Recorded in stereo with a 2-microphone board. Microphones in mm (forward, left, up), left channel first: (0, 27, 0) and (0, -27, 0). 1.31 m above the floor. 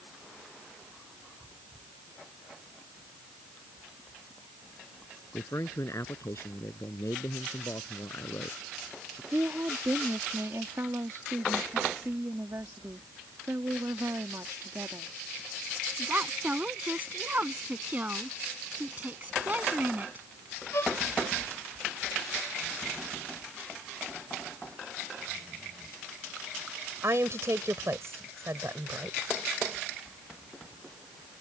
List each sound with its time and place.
5.3 s a man speaking: 70° left (ahead or behind); by 9.2 s 60° left (ahead or behind)
9.3 s a woman speaking: 60° right (ahead or behind)
16.0 s a woman speaking: 35° right (ahead or behind)
20.7 s a violin: 60° left (ahead or behind)
27.0 s a woman speaking: 60° right (ahead or behind)